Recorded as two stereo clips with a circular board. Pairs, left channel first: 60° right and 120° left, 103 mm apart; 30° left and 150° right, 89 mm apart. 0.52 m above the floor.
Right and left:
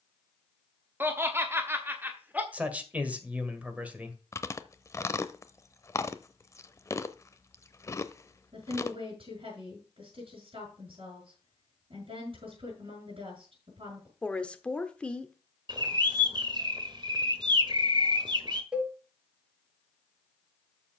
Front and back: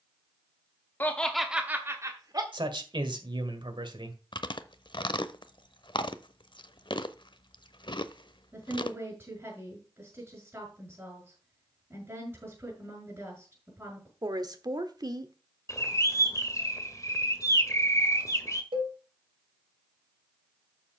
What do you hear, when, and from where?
1.0 s laughter: 70° left, 1.0 m; by 2.4 s 170° right, 1.4 m
2.5 s a man speaking: 165° right, 1.9 m
4.3 s chewing: straight ahead, 0.6 m
8.5 s a woman speaking: 145° left, 6 m
14.2 s a woman speaking: 135° right, 1.1 m
15.7 s a bird: 80° left, 1.4 m
18.7 s a cowbell: 160° right, 1.2 m